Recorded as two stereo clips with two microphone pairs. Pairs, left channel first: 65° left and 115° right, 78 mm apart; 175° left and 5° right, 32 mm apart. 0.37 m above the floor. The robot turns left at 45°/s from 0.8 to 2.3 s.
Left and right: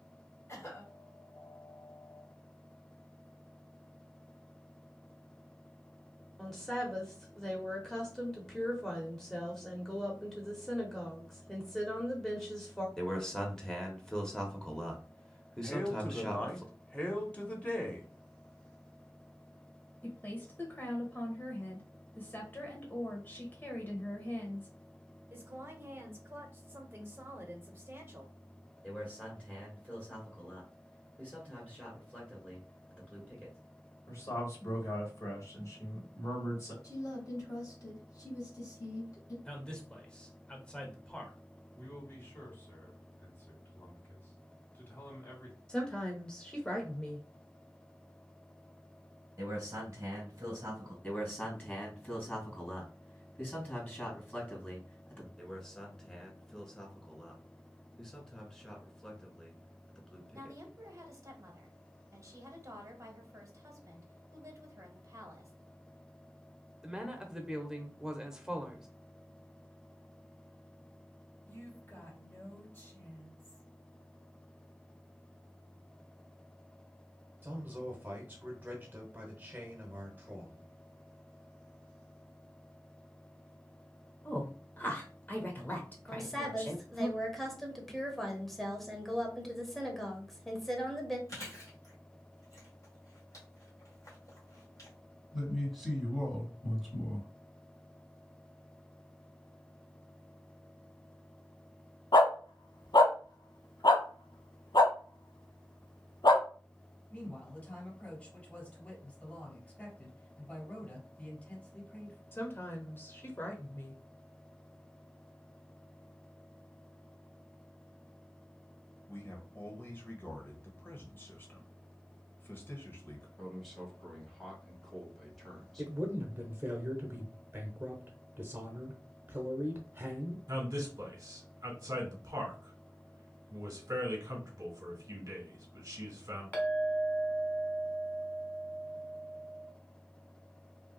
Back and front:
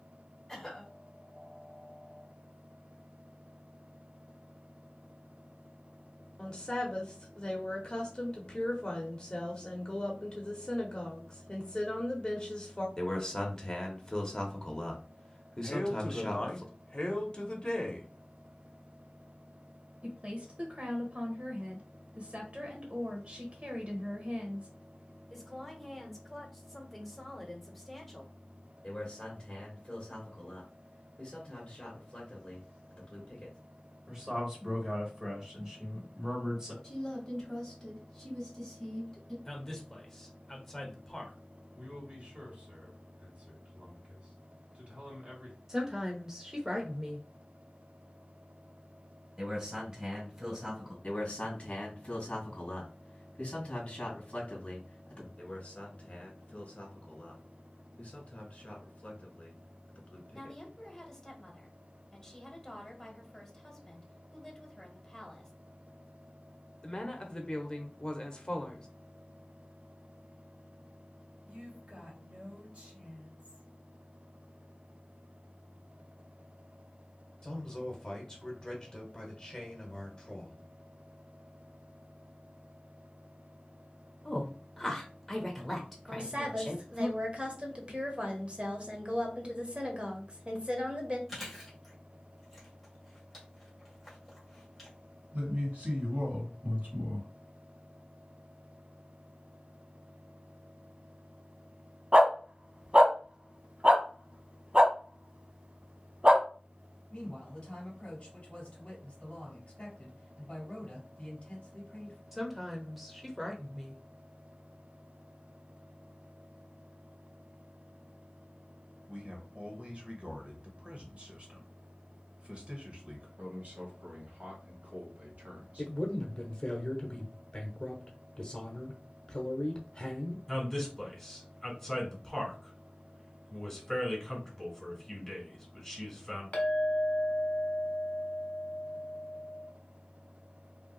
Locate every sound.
0.5 s a cough: 105° left, 2 m; by 0.9 s 100° left, 2 m
6.4 s a woman speaking: 145° left, 0.9 m
13.0 s a man speaking: 135° left, 0.9 m
15.6 s a man speaking: 130° left, 1.0 m
20.0 s a woman speaking: 10° left, 1.1 m
25.3 s a woman speaking: 100° right, 1.1 m
28.8 s a man speaking: 125° left, 1.4 m
34.1 s a man speaking: 55° left, 1.8 m
36.8 s a woman speaking: 95° left, 1.8 m
39.5 s a man speaking: 115° left, 1.0 m
41.8 s a man speaking: 15° left, 1.8 m
45.7 s a woman speaking: 10° left, 0.8 m
49.4 s a man speaking: 70° right, 2.5 m
51.0 s a man speaking: 130° left, 2 m
55.4 s a man speaking: 140° left, 1.9 m
60.3 s a woman speaking: 105° right, 1.2 m
66.8 s a woman speaking: 175° left, 0.9 m
71.5 s a woman speaking: 10° left, 1.9 m
77.4 s a man speaking: 145° right, 1.1 m
84.2 s a woman speaking: 85° left, 0.8 m
86.1 s a woman speaking: 20° right, 1.1 m
91.3 s chewing: 85° left, 1.8 m
95.3 s a man speaking: 30° right, 3 m
102.1 s a dog barking: 50° left, 0.9 m
107.1 s a woman speaking: 135° left, 2.5 m
112.3 s a woman speaking: 75° left, 0.9 m
119.1 s a man speaking: 20° left, 1.2 m
123.4 s a man speaking: 25° right, 1.8 m
125.8 s a man speaking: 145° right, 0.9 m
130.5 s a man speaking: 100° right, 1.6 m
136.5 s a clink: 130° left, 1.3 m